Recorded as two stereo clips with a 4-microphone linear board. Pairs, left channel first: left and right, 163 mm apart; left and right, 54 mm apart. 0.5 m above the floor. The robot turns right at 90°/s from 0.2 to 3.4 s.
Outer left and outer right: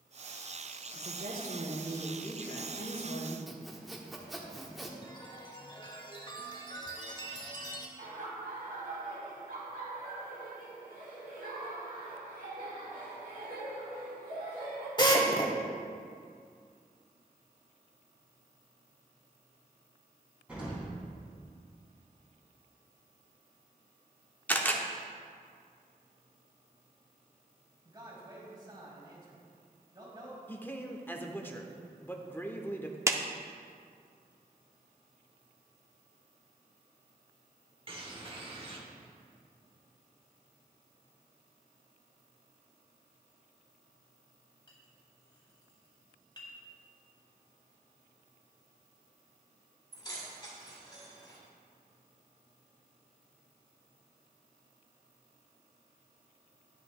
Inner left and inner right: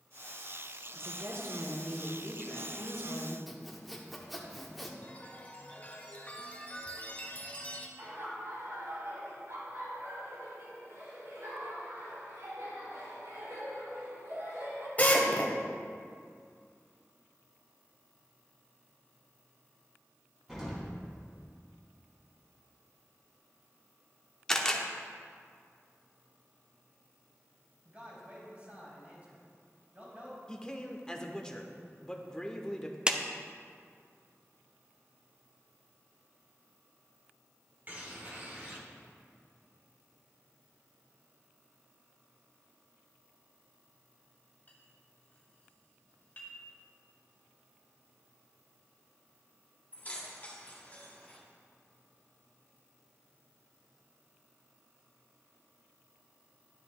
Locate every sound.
0.9 s a woman speaking: 110° right, 1.4 m; by 3.4 s 110° left, 1.4 m
3.5 s sawing: centre (ahead or behind), 1.0 m
5.0 s a chime: 30° left (ahead or behind), 1.0 m
8.0 s laughter: 70° right (ahead or behind), 4 m
15.0 s a drill: 30° left (ahead or behind), 1.2 m
20.5 s an explosion: 10° right (ahead or behind), 3.5 m
24.5 s a camera shutter: 10° left (ahead or behind), 0.8 m
27.9 s a man speaking: 30° right (ahead or behind), 3.5 m
30.5 s a man speaking: 15° left (ahead or behind), 0.9 m
33.1 s a clap: 20° right (ahead or behind), 0.6 m
37.9 s a bird: 35° right (ahead or behind), 1.2 m
44.7 s a clink: 30° left (ahead or behind), 2 m
49.9 s keys jangling: 25° left (ahead or behind), 2.5 m